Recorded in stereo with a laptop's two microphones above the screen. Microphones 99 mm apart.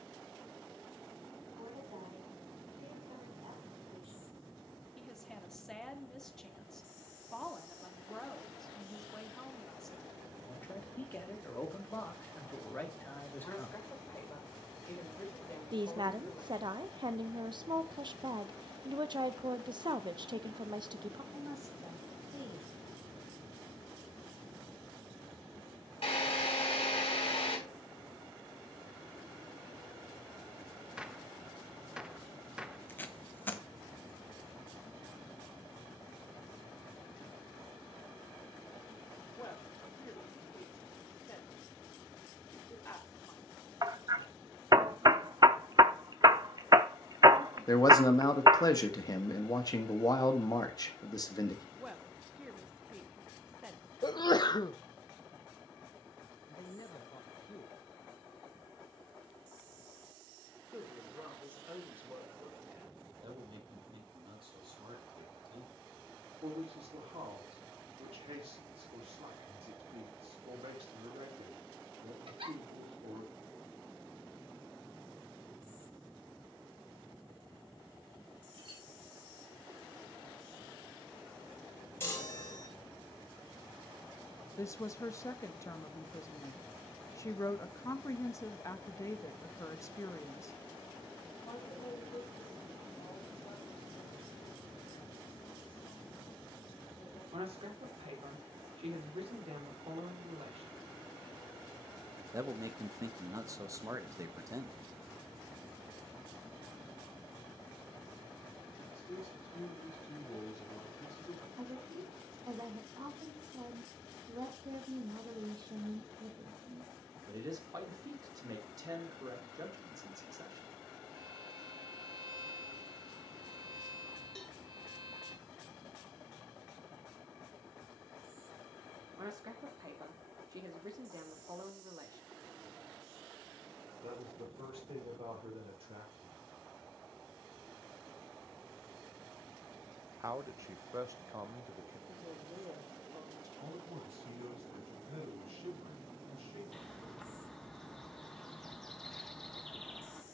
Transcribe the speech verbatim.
He has had a sad mischance, fallen among groves on his way home last night. Don't try to peek at it or open the box until the right time has come. These, madam, said I, handing her a small plush bag, into which I had poured the salvage taken from my sticky pocket. I must then, please. Well, really, there was an amount of pleasure to him in watching the wild march of this vindicator. Well, here is Kate. They never got through. Good was Russell's always worth looking at. That would make you think you're not so smart, Kate. Or it is the heart which hastens or slackens its beats, or makes them irregular, or improves or This was her second term of imprisonment. She wrote a comprehensive affidavit of her experience. Contemplatively listening to all her brother's words filled her at with some small comfort. On a scrap of paper, she had written down the following relation. That will make them think you're not so smart as they pretend. The space between these two walls are now pieces of... I repeat, as I have often said, let there be moderation in everything. But it is quite a feat to make ten correct judgments in succession. On a scrap of paper, she has written down the following relation. That was the first thing about her that attracted me. How did she first come to the kitchen? It was there, and all at once he noticed that Geppetto was shivering and shaking.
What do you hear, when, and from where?
1.6 s a woman speaking: 85° right, 5.5 m
5.0 s a woman speaking: 5° left (ahead or behind), 1.7 m
10.5 s a man speaking: 20° left (ahead or behind), 1.8 m
13.4 s a woman speaking: 25° left (ahead or behind), 3.5 m
15.7 s a woman speaking: 50° right (ahead or behind), 0.7 m
21.3 s a woman speaking: 35° right (ahead or behind), 1.8 m
26.0 s a drill: 80° left, 2.5 m
31.0 s a gunshot: 10° right (ahead or behind), 0.5 m
32.9 s tape being pulled: 20° left (ahead or behind), 1.0 m
39.3 s a woman speaking: 30° left (ahead or behind), 2.5 m
43.8 s hammering: 40° right (ahead or behind), 0.5 m
47.7 s a man speaking: 40° left (ahead or behind), 1.0 m
51.8 s a woman speaking: 10° right (ahead or behind), 0.8 m
54.0 s a sneeze: 45° left (ahead or behind), 0.6 m
56.5 s a man speaking: 40° left (ahead or behind), 1.2 m
60.7 s a man speaking: 20° right (ahead or behind), 3 m
63.2 s a man speaking: 60° right (ahead or behind), 2.5 m
66.4 s a man speaking: 75° right (ahead or behind), 3 m
72.3 s a giggle: 60° right (ahead or behind), 1.5 m
78.5 s a clink: 65° right (ahead or behind), 2.5 m
82.0 s a chime: 25° left (ahead or behind), 4 m
84.6 s a woman speaking: 30° left (ahead or behind), 0.9 m
91.4 s a woman speaking: 65° left (ahead or behind), 2 m
97.3 s a woman speaking: 80° right, 2.5 m
102.3 s a man speaking: 35° right (ahead or behind), 0.9 m
108.9 s a man speaking: 30° left (ahead or behind), 2.5 m
111.6 s a woman speaking: 45° right (ahead or behind), 1.1 m
117.3 s a man speaking: 40° right (ahead or behind), 1.5 m
121.1 s a violin: 55° right (ahead or behind), 4.5 m
124.3 s a cowbell: 5° left (ahead or behind), 1.4 m
129.2 s a woman speaking: 40° right (ahead or behind), 1.9 m
134.0 s a man speaking: 80° right, 4.5 m
140.2 s a man speaking: 35° right (ahead or behind), 0.7 m
142.1 s a woman speaking: 40° right (ahead or behind), 3 m
143.6 s a man speaking: 80° right, 4.5 m
146.7 s a bird: 5° left (ahead or behind), 0.7 m